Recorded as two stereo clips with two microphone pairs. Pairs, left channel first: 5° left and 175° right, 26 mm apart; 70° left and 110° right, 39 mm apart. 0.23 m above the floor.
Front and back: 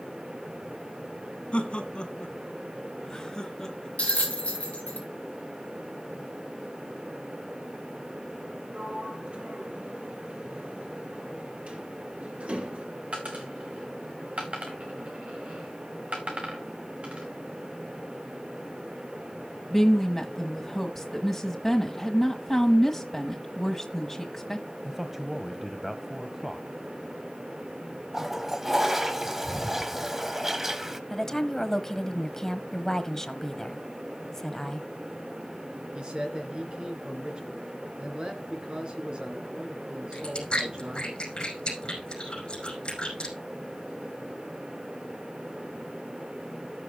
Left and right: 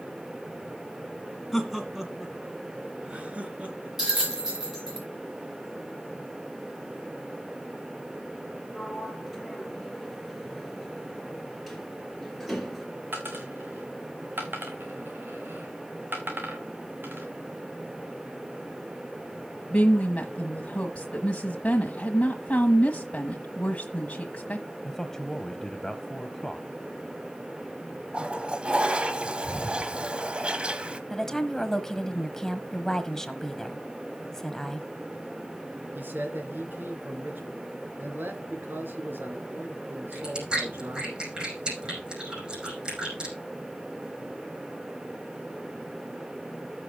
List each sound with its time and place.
1.5 s laughter: 20° right, 2.5 m; by 3.9 s 60° right, 4 m
4.0 s a bell: 35° right, 3.5 m
8.7 s a sliding door: 155° left, 2.5 m
13.1 s a dropped coin: 135° right, 2.5 m
19.7 s a woman speaking: 80° left, 1.2 m
24.9 s a man speaking: 125° left, 1.1 m
28.1 s a toilet flushing: 110° right, 0.9 m
31.1 s a woman speaking: 25° left, 1.1 m
36.0 s a man speaking: 125° right, 3 m
40.1 s chewing: 45° right, 5.5 m